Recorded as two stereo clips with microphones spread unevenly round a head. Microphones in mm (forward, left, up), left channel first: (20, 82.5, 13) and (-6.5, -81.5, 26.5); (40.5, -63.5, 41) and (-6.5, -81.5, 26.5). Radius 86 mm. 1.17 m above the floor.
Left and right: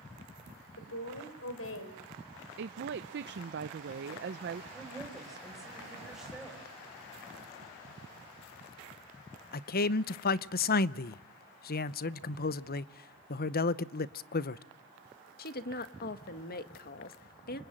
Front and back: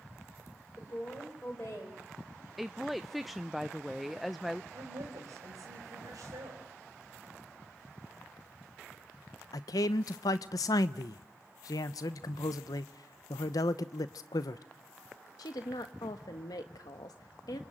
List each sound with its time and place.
0.8 s a woman speaking: 90° left, 4 m
2.6 s a woman speaking: 75° right, 0.6 m
4.7 s a woman speaking: 175° left, 5 m
9.5 s a man speaking: 50° left, 0.7 m
15.4 s a woman speaking: 45° left, 1.3 m